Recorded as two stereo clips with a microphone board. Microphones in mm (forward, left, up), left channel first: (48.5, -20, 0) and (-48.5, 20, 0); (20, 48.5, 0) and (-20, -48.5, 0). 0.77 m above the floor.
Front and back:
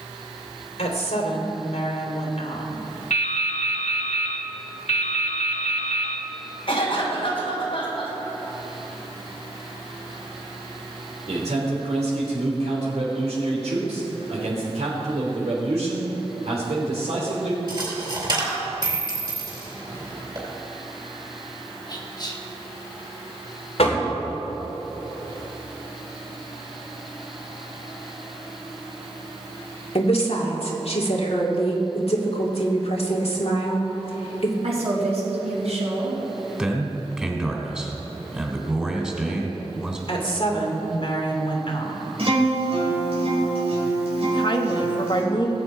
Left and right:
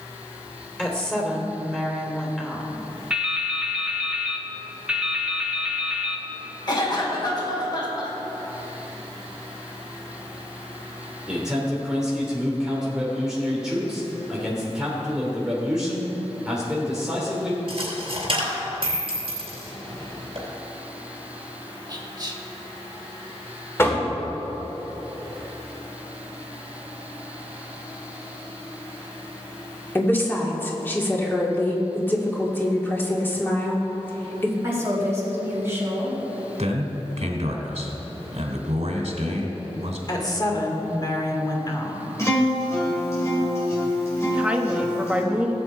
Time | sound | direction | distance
0.8 | a woman speaking | 15° right | 3 m
3.1 | dripping | 30° right | 1.0 m
6.7 | a cough | 15° left | 4 m
11.3 | a man speaking | 160° left | 3 m
17.7 | a dropped coin | 150° right | 4 m
21.9 | whispering | 65° right | 1.3 m
23.8 | knocking | straight ahead | 2.5 m
29.9 | a woman speaking | 5° right | 2.5 m
34.6 | a woman speaking | straight behind | 4 m
36.6 | a man speaking | 120° right | 2.5 m
40.1 | a woman speaking | 15° left | 2 m
42.2 | a guitar | 130° left | 4 m
44.2 | a woman speaking | 40° right | 1.1 m